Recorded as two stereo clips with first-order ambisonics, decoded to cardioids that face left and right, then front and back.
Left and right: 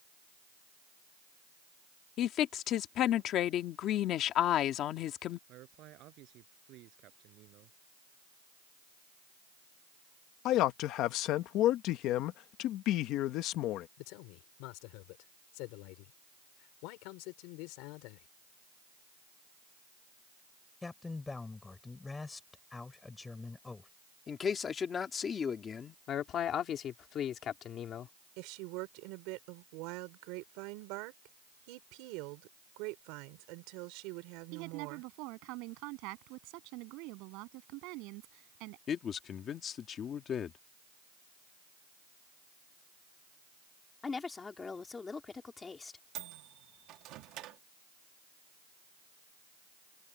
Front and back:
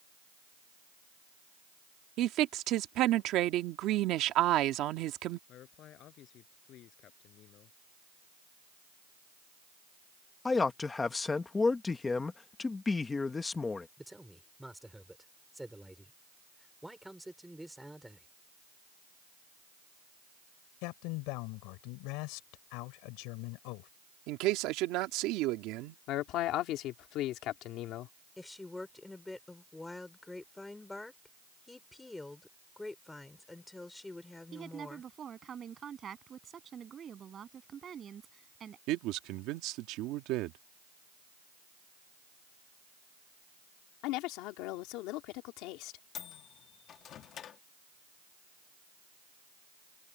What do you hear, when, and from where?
2.2 s a woman speaking: 140° left
5.5 s a man speaking: 50° right
10.4 s a man speaking: 75° left
14.0 s a man speaking: 90° left
20.8 s a man speaking: 10° left
24.3 s a man speaking: 155° left
26.1 s a man speaking: 35° left
28.4 s a woman speaking: 80° right
34.5 s a woman speaking: 115° right
38.9 s a man speaking: 150° left
44.0 s a woman speaking: 15° left
46.1 s a microwave: 55° right